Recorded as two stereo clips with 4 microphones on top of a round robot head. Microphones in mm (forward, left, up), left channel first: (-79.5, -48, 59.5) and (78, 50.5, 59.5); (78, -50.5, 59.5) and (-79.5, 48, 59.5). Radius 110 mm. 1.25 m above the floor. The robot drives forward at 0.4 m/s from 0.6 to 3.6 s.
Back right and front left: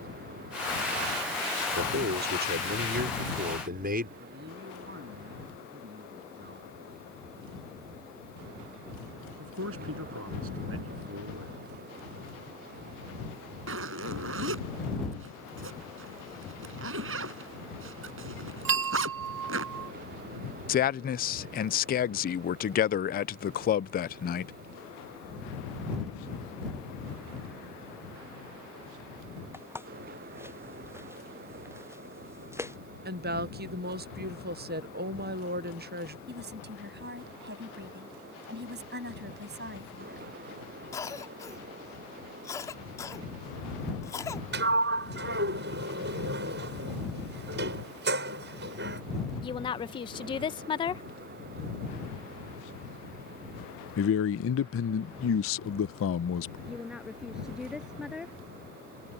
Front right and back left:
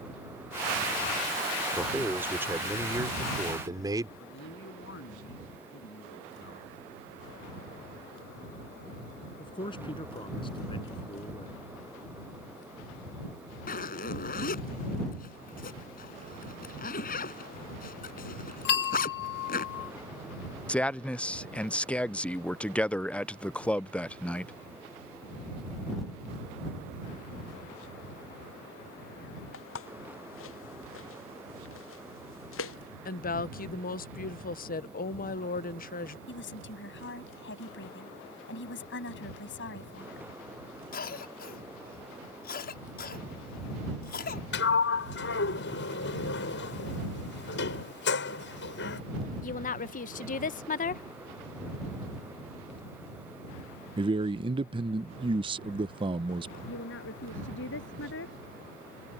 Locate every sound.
1.8 s a man speaking: 65° left; by 4.1 s 75° left
4.2 s a man speaking: 5° right
9.4 s a man speaking: 35° left
13.7 s a zipper: 15° left
18.6 s a bell: 5° left
20.7 s a man speaking: 115° right
29.5 s footsteps: 45° right
33.0 s a woman speaking: 5° left
36.3 s a woman speaking: 5° right
40.9 s a cough: 75° right
44.5 s a sliding door: straight ahead
49.4 s a woman speaking: 80° right
54.0 s a man speaking: 145° right
56.7 s a woman speaking: 55° right